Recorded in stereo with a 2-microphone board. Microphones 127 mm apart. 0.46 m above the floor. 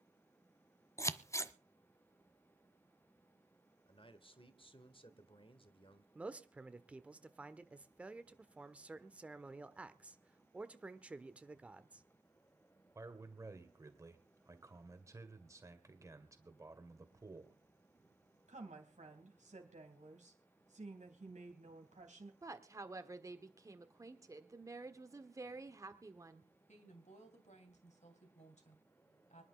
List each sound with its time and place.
1.0 s scissors: 25° left (ahead or behind), 0.6 m
3.9 s a man speaking: 45° left (ahead or behind), 1.2 m
6.2 s a man speaking: 10° right (ahead or behind), 1.0 m
12.9 s a man speaking: 25° right (ahead or behind), 2 m
18.5 s a woman speaking: 70° right (ahead or behind), 3.5 m
22.4 s a woman speaking: 25° right (ahead or behind), 1.5 m
26.7 s a woman speaking: 70° left (ahead or behind), 3 m